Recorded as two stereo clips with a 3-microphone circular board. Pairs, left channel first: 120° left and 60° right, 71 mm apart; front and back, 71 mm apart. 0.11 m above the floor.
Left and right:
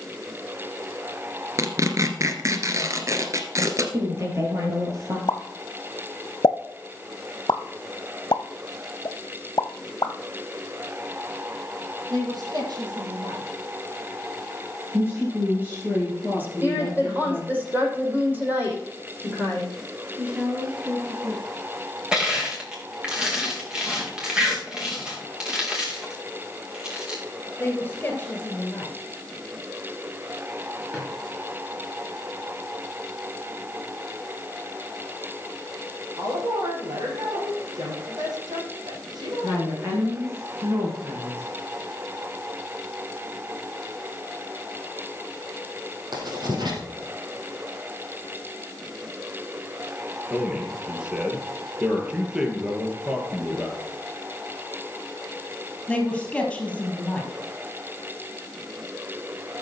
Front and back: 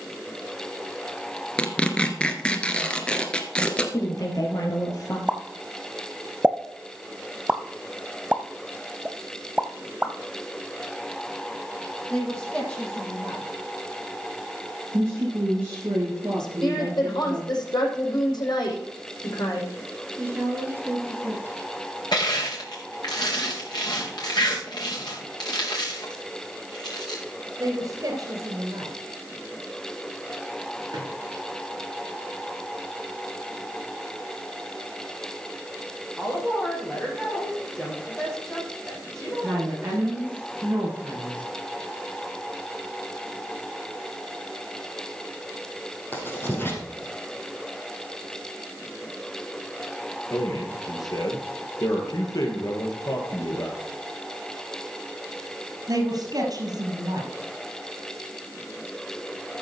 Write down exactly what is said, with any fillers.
嗯，仔仔買咗個心。Spirit that haunts this dark lagoon tonight, she cried. They were sketchless in the night. All aboard, let her go. Don't let's jump them. Nine enemies, no enemies. Tony, he said, there are two things I want to talk to you about. They were sketches in the night.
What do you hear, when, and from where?
1.6 s tearing paper: 70° right, 1.4 m
3.9 s a woman speaking: 25° right, 3 m
5.3 s a pop: 105° left, 1.4 m
12.1 s a man speaking: 75° right, 5.5 m
14.9 s a woman speaking: 125° right, 7.5 m
16.4 s a woman speaking: 5° left, 5.5 m
20.1 s a woman speaking: 125° right, 2.5 m
22.1 s crushing: 20° left, 3.5 m
27.6 s a man speaking: straight behind, 2 m
30.9 s a drawer: 135° right, 8 m
36.2 s a woman speaking: 80° right, 5 m
39.4 s a woman speaking: 110° right, 8 m
46.1 s writing: 60° right, 4.5 m
50.3 s a man speaking: 15° left, 3 m
55.9 s a man speaking: 165° right, 3.5 m